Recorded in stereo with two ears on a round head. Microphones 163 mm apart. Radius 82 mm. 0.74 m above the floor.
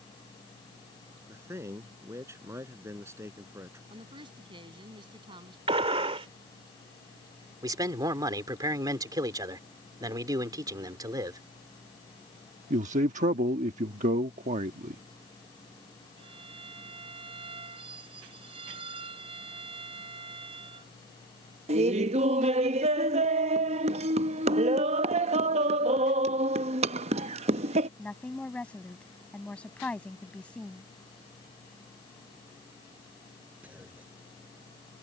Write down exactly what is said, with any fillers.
a thing which might have been mistaken for a trap. On the first occasion, Mister Thomas... We spend more money preparing men to kill each other than we do in teaching them to live. You'll save trouble if you'll go quietly. Nothing more resolute and more surprising could be seen.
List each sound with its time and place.
1.3 s a man speaking: 15° right (ahead or behind)
3.9 s a woman speaking: 25° right (ahead or behind)
5.7 s a gunshot: 30° right (ahead or behind)
7.6 s a man speaking: 20° right (ahead or behind)
12.7 s a man speaking: 40° right (ahead or behind)
16.2 s a violin: 30° right (ahead or behind)
21.7 s laughter: 35° right (ahead or behind)
28.0 s a woman speaking: 5° left (ahead or behind)
33.6 s a clunk: 10° right (ahead or behind)